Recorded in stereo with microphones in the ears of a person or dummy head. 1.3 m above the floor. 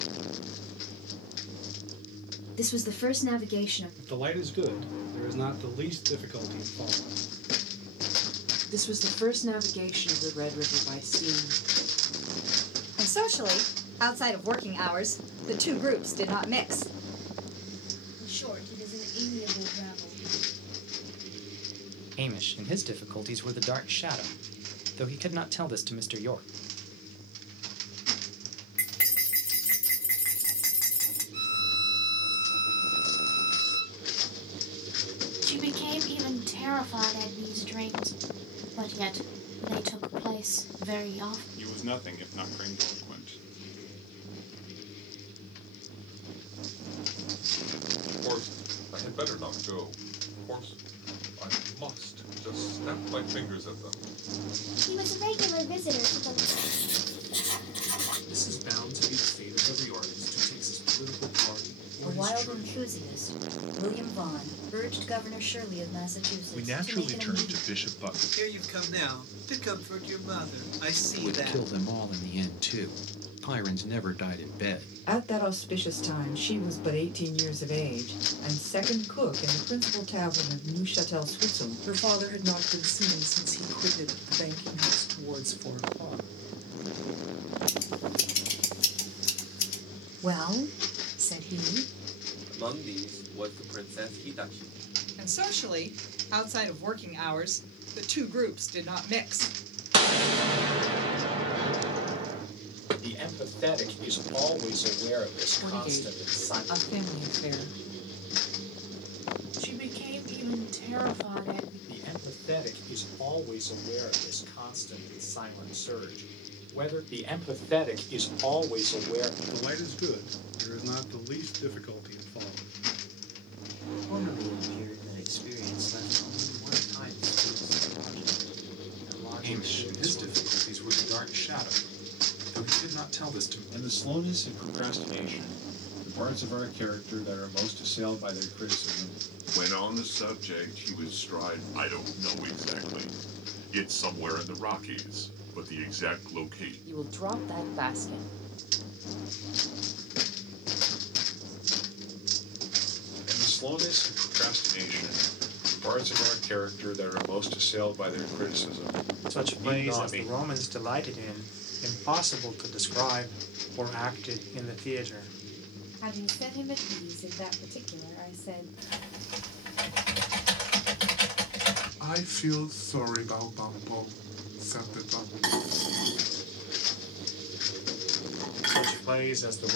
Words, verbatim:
This was the first navigation of... The light is good. There is not the least difficulty in following. This was the first navigation of the Red River by steam. And socially, outside of working hours, the two groups did not mix. In short, it is an amiable rabble. Hamish and his difficulties were the dark shadow, though he could not tell this to Mister York. She became even terrified at these dreams, but yet they took place very often. He was nothing if not grandiloquent. Of course, I had better not go. Of course, I must just snap my fingers at them. He was a regular visitor to the... This is bound to be the fate of every artist who takes his political party. A wild enthusiast, William Vaughan, urged Governor Shirley of Massachusetts. We naturally turn to Bishop Buckley. Here you've come now to comfort your mother. I see that. Would kill them all in the end, too. Pyrans never died in bed. At that auspicious time, she was but eighteen years of age, and second cook in the principal tavern of Neuchâtel, Switzerland. Her father had not been seen since he quitted the banking house towards four o'clock. Well, said he. Among these was the Princess Hitachi. And socially, outside of working hours, the two groups did not mix. The empathetic is always aware of this constant excitement. A family affair. She became even terrified at... The empathetic is always aware of this constant and silent surge. Whether the empathetic is always aware... The light is good. There is not the least difficulty in following. Formerly it appeared that experience left only one time to speak. Hamish and his difficulties were the dark shadow. Though he did not tell this to me. In the slowness and procrastination, the parts of our character that are most assailed by their criticism. When on the subject, he would stride, I don't know exactly. It's somewhere in the Rockies, but the exact location. You will drop that basket. In the slowness and procrastination, the parts of our character that are most assailed by their criticism. Such plays as the Romans delighted in, impossible to describe, or acted in the theater. Having set him at ease in that particular, I said, I feel sorry about Bumble, said the Bumble. Such plays as the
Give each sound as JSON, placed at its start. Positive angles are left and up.
{"t": 2.6, "sound": "a woman speaking", "side_deg": 60, "distance_m": 0.7}
{"t": 4.0, "sound": "a man speaking", "side_deg": -40, "distance_m": 0.7}
{"t": 8.7, "sound": "a woman speaking", "side_deg": -10, "distance_m": 0.9}
{"t": 13.0, "sound": "a woman speaking", "side_deg": -10, "distance_m": 0.8}
{"t": 18.2, "sound": "a woman speaking", "side_deg": 50, "distance_m": 1.1}
{"t": 22.2, "sound": "a man speaking", "side_deg": -45, "distance_m": 0.5}
{"t": 28.8, "sound": "cutlery clinking", "side_deg": 15, "distance_m": 0.8}
{"t": 31.3, "sound": "a violin", "side_deg": -45, "distance_m": 1.2}
{"t": 35.4, "sound": "a woman speaking", "side_deg": -10, "distance_m": 1.4}
{"t": 41.6, "sound": "a man speaking", "side_deg": 40, "distance_m": 0.6}
{"t": 48.2, "sound": "a man speaking", "side_deg": 0, "distance_m": 1.2}
{"t": 54.9, "sound": "a woman speaking", "side_deg": 25, "distance_m": 0.7}
{"t": 56.5, "sound": "writing", "side_deg": 25, "distance_m": 0.7}
{"t": 58.3, "sound": "a man speaking", "side_deg": 75, "distance_m": 1.4}
{"t": 62.0, "sound": "a woman speaking", "side_deg": 10, "distance_m": 1.3}
{"t": 66.5, "sound": "a man speaking", "side_deg": 5, "distance_m": 0.5}
{"t": 68.4, "sound": "a man speaking", "side_deg": -70, "distance_m": 1.0}
{"t": 71.1, "sound": "a man speaking", "side_deg": 55, "distance_m": 0.5}
{"t": 75.1, "sound": "a woman speaking", "side_deg": 35, "distance_m": 0.9}
{"t": 81.9, "sound": "a woman speaking", "side_deg": -45, "distance_m": 0.7}
{"t": 87.7, "sound": "scissors", "side_deg": 70, "distance_m": 0.6}
{"t": 90.2, "sound": "a woman speaking", "side_deg": -20, "distance_m": 0.6}
{"t": 92.5, "sound": "a man speaking", "side_deg": -5, "distance_m": 1.1}
{"t": 95.2, "sound": "a woman speaking", "side_deg": -60, "distance_m": 0.9}
{"t": 99.9, "sound": "an explosion", "side_deg": -30, "distance_m": 0.8}
{"t": 103.0, "sound": "a man speaking", "side_deg": 5, "distance_m": 1.4}
{"t": 105.6, "sound": "a woman speaking", "side_deg": 75, "distance_m": 0.7}
{"t": 109.6, "sound": "a woman speaking", "side_deg": -55, "distance_m": 0.9}
{"t": 111.9, "sound": "a man speaking", "side_deg": 55, "distance_m": 0.9}
{"t": 117.1, "sound": "a man speaking", "side_deg": 5, "distance_m": 1.0}
{"t": 119.4, "sound": "a man speaking", "side_deg": 60, "distance_m": 0.5}
{"t": 124.1, "sound": "a man speaking", "side_deg": 5, "distance_m": 1.2}
{"t": 129.4, "sound": "a man speaking", "side_deg": -55, "distance_m": 1.4}
{"t": 133.7, "sound": "a man speaking", "side_deg": 35, "distance_m": 1.0}
{"t": 139.5, "sound": "a man speaking", "side_deg": 85, "distance_m": 0.7}
{"t": 141.8, "sound": "a man speaking", "side_deg": -80, "distance_m": 1.2}
{"t": 146.9, "sound": "a woman speaking", "side_deg": -15, "distance_m": 0.6}
{"t": 153.3, "sound": "a man speaking", "side_deg": 10, "distance_m": 1.3}
{"t": 159.3, "sound": "a man speaking", "side_deg": 5, "distance_m": 1.0}
{"t": 166.0, "sound": "a woman speaking", "side_deg": 40, "distance_m": 0.6}
{"t": 168.8, "sound": "typing on a keyboard", "side_deg": 25, "distance_m": 1.3}
{"t": 172.0, "sound": "a man speaking", "side_deg": 65, "distance_m": 0.9}
{"t": 175.4, "sound": "dishes clattering", "side_deg": -75, "distance_m": 1.4}
{"t": 178.7, "sound": "a man speaking", "side_deg": 75, "distance_m": 1.3}